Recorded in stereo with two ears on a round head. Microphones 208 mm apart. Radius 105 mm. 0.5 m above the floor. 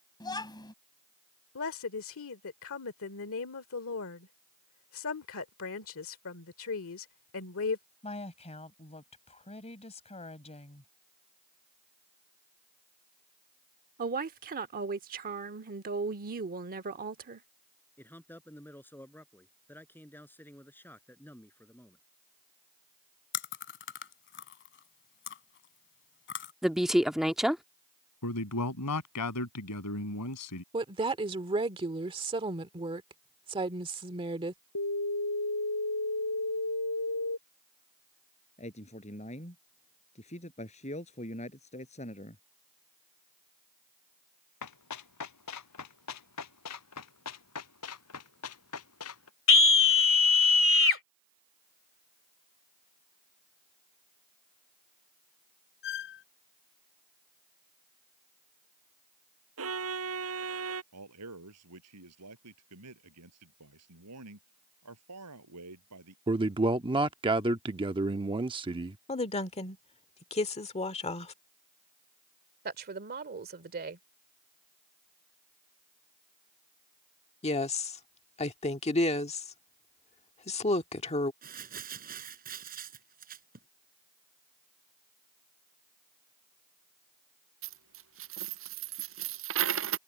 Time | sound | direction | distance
0.2 | a child speaking | 15° left (ahead or behind) | ?
1.6 | a woman speaking | 60° left (ahead or behind) | ?
8.0 | a woman speaking | 25° left (ahead or behind) | ?
14.0 | a woman speaking | 35° right (ahead or behind) | ?
18.0 | a man speaking | 10° left (ahead or behind) | ?
23.3 | chewing | 55° left (ahead or behind) | ?
26.6 | a woman speaking | centre (ahead or behind) | ?
28.2 | a man speaking | 80° left | ?
30.7 | a woman speaking | 20° right (ahead or behind) | ?
34.8 | an alarm | 65° left (ahead or behind) | ?
38.6 | a man speaking | 25° left (ahead or behind) | ?
44.6 | running footsteps | 80° left | ?
49.5 | a scream | 55° left (ahead or behind) | ?
55.8 | a squeak | 50° left (ahead or behind) | ?
59.6 | a violin | 60° right (ahead or behind) | ?
60.9 | a man speaking | 65° right (ahead or behind) | ?
66.3 | a man speaking | 20° right (ahead or behind) | ?
69.1 | a woman speaking | 25° left (ahead or behind) | ?
72.7 | a woman speaking | 40° right (ahead or behind) | ?
77.4 | a woman speaking | 25° left (ahead or behind) | ?
81.4 | crumpling | 40° right (ahead or behind) | ?
87.6 | a dropped coin | 60° right (ahead or behind) | ?